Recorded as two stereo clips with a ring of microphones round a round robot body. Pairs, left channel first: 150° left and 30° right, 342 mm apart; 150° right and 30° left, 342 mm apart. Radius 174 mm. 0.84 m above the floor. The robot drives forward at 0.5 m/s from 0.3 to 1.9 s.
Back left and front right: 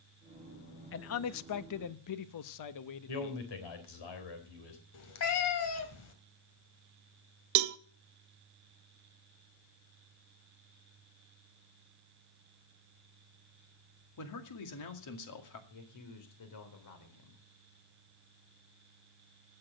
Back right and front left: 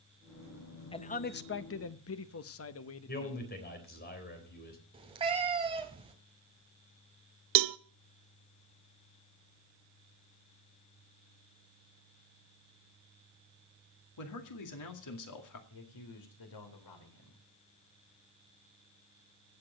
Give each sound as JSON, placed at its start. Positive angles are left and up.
{"t": 0.9, "sound": "a man speaking", "azimuth_deg": 145, "distance_m": 0.6}
{"t": 3.1, "sound": "a man speaking", "azimuth_deg": 145, "distance_m": 3.5}
{"t": 4.9, "sound": "a cat meowing", "azimuth_deg": 105, "distance_m": 1.5}
{"t": 7.5, "sound": "a cowbell", "azimuth_deg": 5, "distance_m": 0.6}
{"t": 14.2, "sound": "a man speaking", "azimuth_deg": 180, "distance_m": 2.0}
{"t": 15.7, "sound": "a man speaking", "azimuth_deg": -175, "distance_m": 3.0}